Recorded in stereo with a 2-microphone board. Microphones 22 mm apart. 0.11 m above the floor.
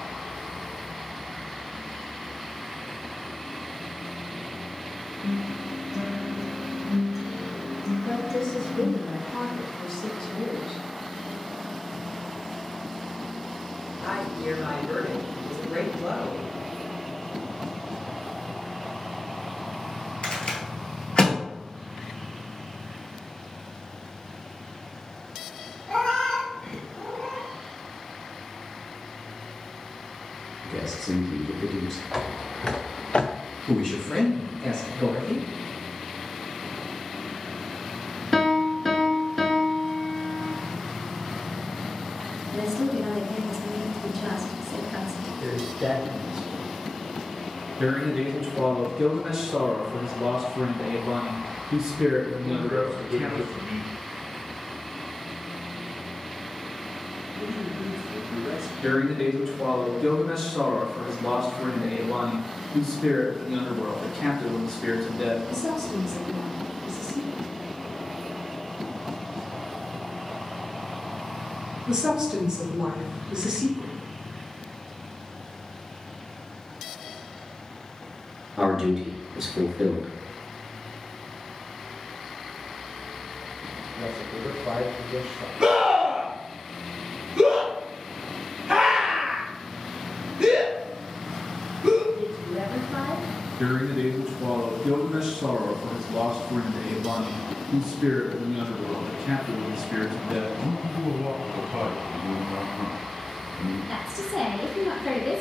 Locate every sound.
5.2 s a guitar: 10° left (ahead or behind), 1.4 m
8.1 s a woman speaking: 40° left (ahead or behind), 1.8 m
14.0 s a woman speaking: 15° left (ahead or behind), 1.5 m
20.2 s a rattle: 45° left (ahead or behind), 1.0 m
25.9 s a cat meowing: 45° left (ahead or behind), 1.1 m
30.6 s a man speaking: 20° left (ahead or behind), 1.8 m
32.1 s footsteps: 5° right (ahead or behind), 0.5 m; by 33.4 s 75° left (ahead or behind), 0.7 m
33.7 s a man speaking: 35° left (ahead or behind), 1.5 m
38.3 s a piano: 10° left (ahead or behind), 0.6 m
42.5 s a woman speaking: centre (ahead or behind), 1.1 m
45.4 s a man speaking: 30° right (ahead or behind), 1.2 m
47.8 s a man speaking: 5° right (ahead or behind), 1.4 m
52.4 s a man speaking: 5° right (ahead or behind), 1.3 m
57.4 s a woman speaking: 20° right (ahead or behind), 1.1 m
58.8 s a man speaking: 10° left (ahead or behind), 1.8 m
65.5 s a woman speaking: centre (ahead or behind), 1.9 m
71.9 s a woman speaking: 35° right (ahead or behind), 1.4 m
78.6 s a man speaking: 20° right (ahead or behind), 1.2 m
84.0 s a man speaking: 25° right (ahead or behind), 1.4 m
85.6 s a scream: 35° right (ahead or behind), 1.6 m
92.1 s a woman speaking: centre (ahead or behind), 1.3 m
93.6 s a man speaking: 25° right (ahead or behind), 1.8 m
100.6 s a man speaking: 45° right (ahead or behind), 1.7 m
103.9 s a woman speaking: 5° left (ahead or behind), 1.7 m